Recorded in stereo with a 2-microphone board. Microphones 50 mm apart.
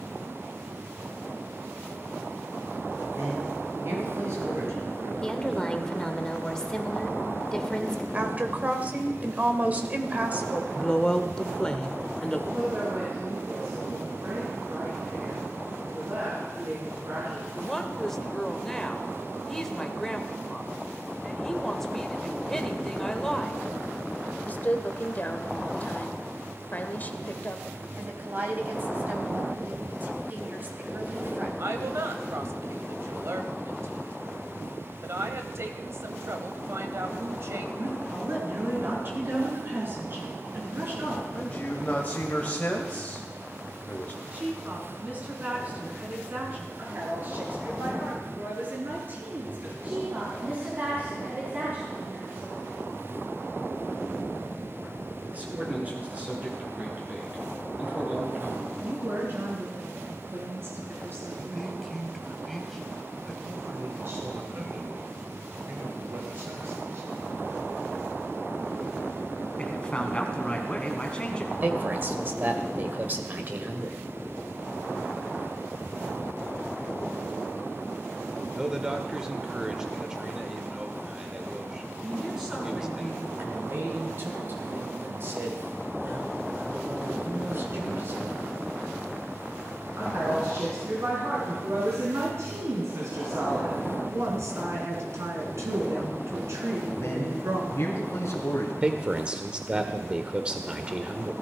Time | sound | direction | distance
3.1 | a man speaking | 60° right (ahead or behind) | 5.5 m
5.2 | a woman speaking | 15° left (ahead or behind) | 1.3 m
8.1 | a woman speaking | 30° right (ahead or behind) | 1.4 m
10.7 | a woman speaking | 15° left (ahead or behind) | 0.9 m
12.5 | a woman speaking | 70° right (ahead or behind) | 4 m
17.6 | a woman speaking | 10° left (ahead or behind) | 1.3 m
24.5 | a woman speaking | 40° left (ahead or behind) | 1.1 m
28.0 | a woman speaking | 40° right (ahead or behind) | 2.5 m
31.6 | a woman speaking | 60° right (ahead or behind) | 1.5 m
37.8 | a woman speaking | 50° right (ahead or behind) | 5.5 m
41.3 | a man speaking | 30° left (ahead or behind) | 1.8 m
44.3 | a woman speaking | 35° right (ahead or behind) | 4 m
46.8 | a woman speaking | 45° right (ahead or behind) | 6 m
49.8 | a woman speaking | 40° right (ahead or behind) | 3.5 m
55.3 | a man speaking | 30° right (ahead or behind) | 5 m
58.8 | a woman speaking | 55° right (ahead or behind) | 4.5 m
61.3 | a man speaking | centre (ahead or behind) | 2 m
63.4 | a man speaking | 55° right (ahead or behind) | 1.6 m
69.6 | a man speaking | 20° left (ahead or behind) | 2.5 m
71.6 | a man speaking | 40° right (ahead or behind) | 1.5 m
78.6 | a man speaking | 15° right (ahead or behind) | 1.0 m
82.0 | a woman speaking | 10° right (ahead or behind) | 5.5 m
83.4 | a man speaking | 50° right (ahead or behind) | 2.5 m
90.0 | a woman speaking | 70° right (ahead or behind) | 4 m
94.1 | a woman speaking | 70° right (ahead or behind) | 4.5 m
97.0 | a man speaking | 65° left (ahead or behind) | 2.5 m
98.8 | a man speaking | 20° right (ahead or behind) | 0.9 m